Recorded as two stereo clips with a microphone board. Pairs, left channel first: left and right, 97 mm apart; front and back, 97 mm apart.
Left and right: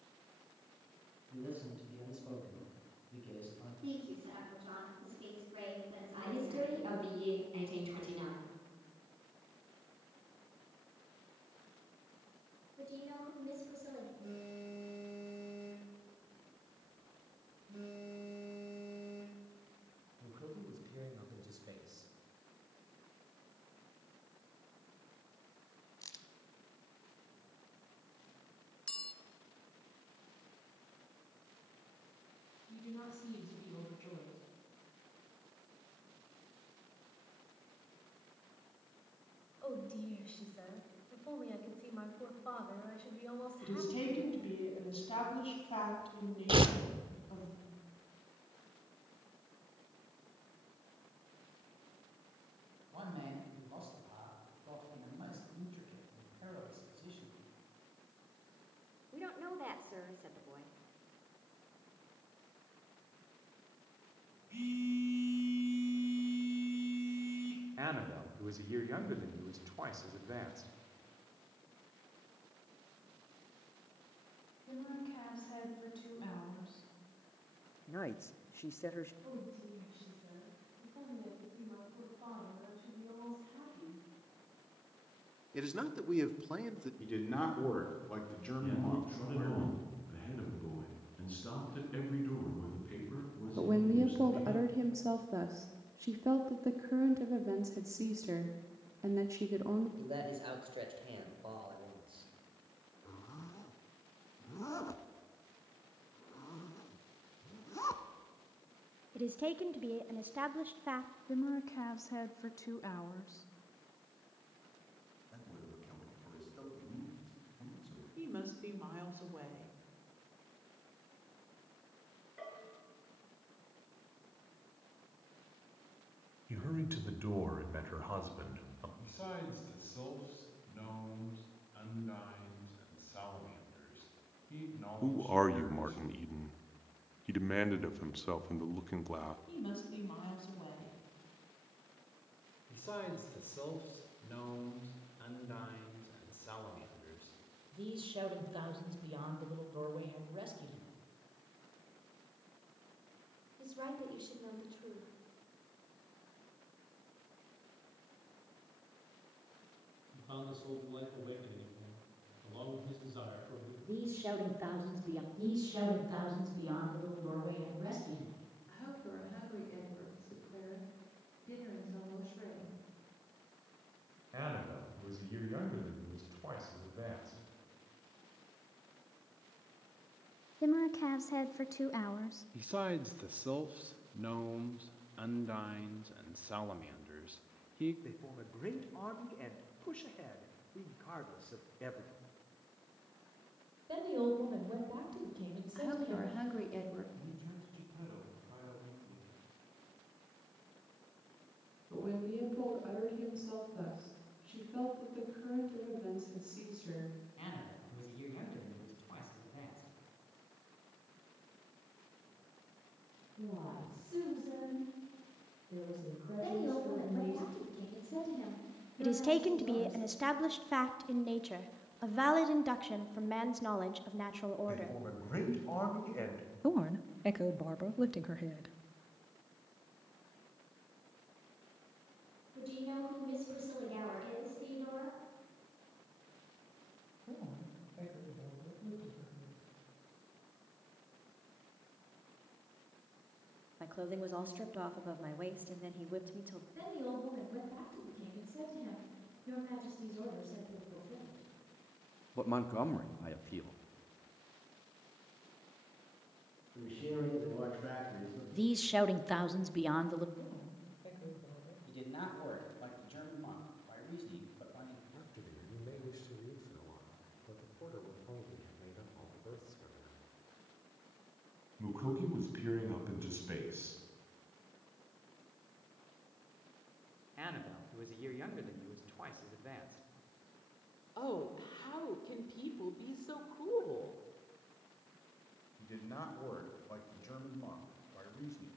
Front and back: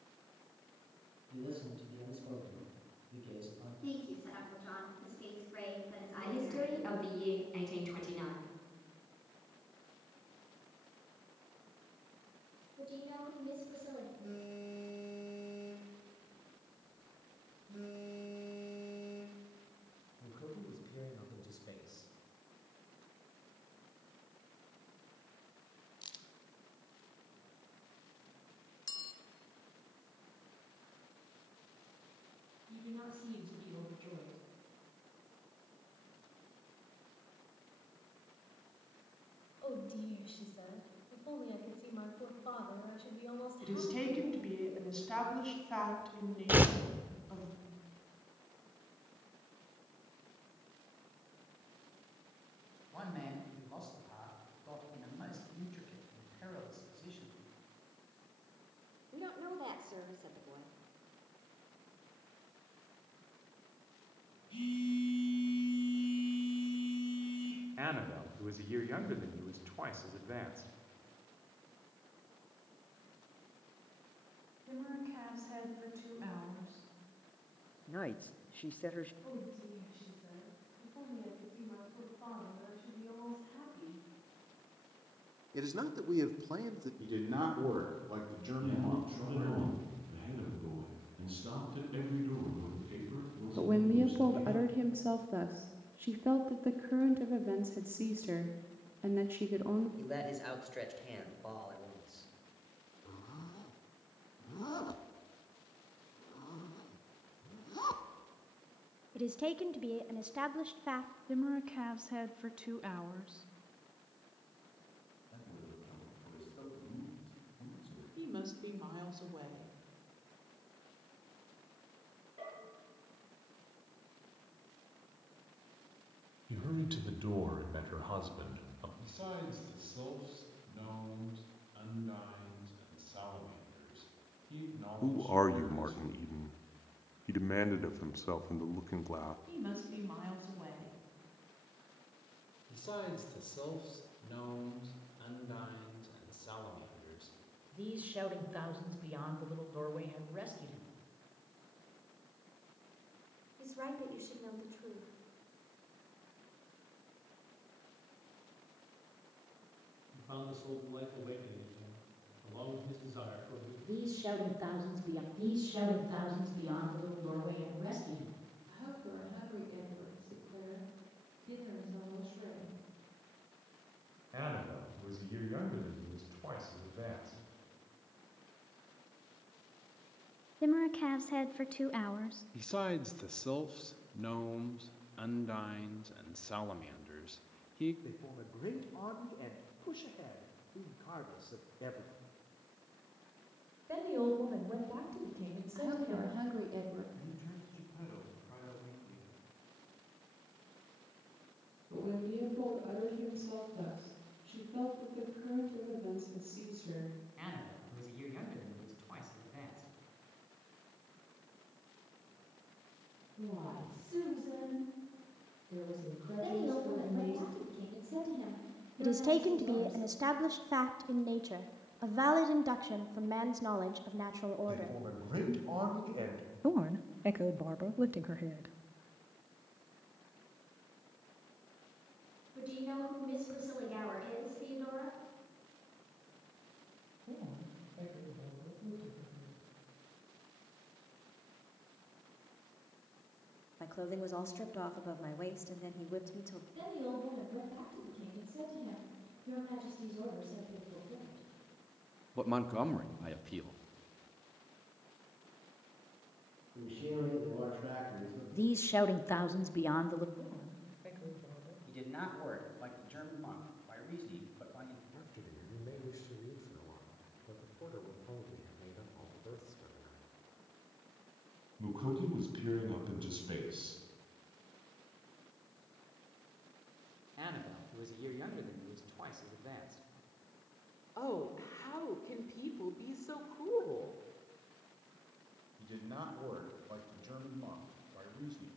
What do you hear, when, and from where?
1.3 s a man speaking: 155° right, 5 m; by 3.7 s 160° left, 5 m
3.8 s a woman speaking: 75° right, 8.5 m
6.2 s a woman speaking: 85° right, 7 m
12.8 s a woman speaking: 150° right, 8.5 m
14.2 s a phone buzzing: 130° right, 9 m
20.2 s a man speaking: 45° right, 3 m
26.0 s a crack: 35° left, 1.1 m
28.9 s a bell: 15° left, 1.0 m
32.7 s a woman speaking: 150° left, 5 m
39.6 s a woman speaking: 15° left, 3 m
43.6 s a woman speaking: 85° left, 4.5 m
46.5 s tearing paper: 110° right, 0.9 m
52.9 s a man speaking: 85° right, 5 m
59.1 s a woman speaking: 160° right, 1.7 m
64.5 s a phone buzzing: 25° right, 4 m
67.8 s a man speaking: 125° right, 1.8 m
74.7 s a woman speaking: 120° left, 5 m
77.9 s a woman speaking: 60° left, 0.7 m
79.2 s a woman speaking: 75° right, 4 m
85.5 s a man speaking: 165° right, 1.0 m
87.0 s a man speaking: 165° left, 1.8 m
88.6 s a man speaking: 165° left, 6 m
93.6 s a woman speaking: 125° right, 0.9 m
100.0 s a man speaking: 90° right, 2.5 m
103.0 s a zipper: 35° left, 1.0 m
109.2 s a woman speaking: 120° right, 0.6 m
111.3 s a woman speaking: 110° left, 0.7 m
115.3 s a man speaking: straight ahead, 4 m
118.2 s a woman speaking: 155° right, 2.0 m
122.4 s a bell: 175° right, 6.5 m
126.5 s a man speaking: 150° right, 1.8 m
129.0 s a man speaking: 160° left, 4 m
135.0 s a man speaking: straight ahead, 0.7 m
139.5 s a woman speaking: 110° left, 3.5 m
142.7 s a man speaking: 20° left, 2.5 m
147.7 s a man speaking: 105° right, 2.5 m
153.6 s a woman speaking: 120° right, 2.5 m
160.1 s a man speaking: 125° right, 4 m
163.8 s a man speaking: 140° right, 1.6 m
165.3 s a man speaking: 135° right, 7 m
168.7 s a woman speaking: 155° left, 8 m
174.3 s a man speaking: 135° right, 2.5 m
180.6 s a woman speaking: 70° left, 0.6 m
182.5 s a man speaking: 60° right, 0.6 m
188.0 s a man speaking: 15° left, 1.1 m
193.9 s a woman speaking: 120° right, 2.5 m
195.8 s a woman speaking: 175° left, 1.2 m
197.2 s a man speaking: 65° right, 5 m
201.9 s a woman speaking: 170° right, 7 m
207.4 s a man speaking: 95° left, 5 m
213.4 s a woman speaking: 135° right, 9.5 m
216.4 s a woman speaking: 150° left, 7.5 m
219.0 s a woman speaking: 175° right, 0.7 m
224.7 s a man speaking: 155° left, 2.5 m
226.6 s a woman speaking: 170° right, 0.6 m
232.6 s a woman speaking: 105° right, 7.5 m
237.2 s a woman speaking: 165° right, 3.5 m
243.8 s a woman speaking: 35° right, 1.2 m
246.8 s a woman speaking: 150° right, 9 m
252.3 s a man speaking: 95° left, 0.9 m
256.8 s a man speaking: 170° left, 6 m
258.5 s a man speaking: straight ahead, 0.8 m
260.4 s a woman speaking: 90° left, 2.5 m
261.9 s a man speaking: 75° left, 3 m
265.1 s a man speaking: 50° left, 2.5 m
271.8 s a man speaking: 155° right, 3 m
277.4 s a man speaking: 160° right, 1.7 m
281.2 s a woman speaking: 55° left, 1.5 m
285.8 s a man speaking: 145° left, 2.5 m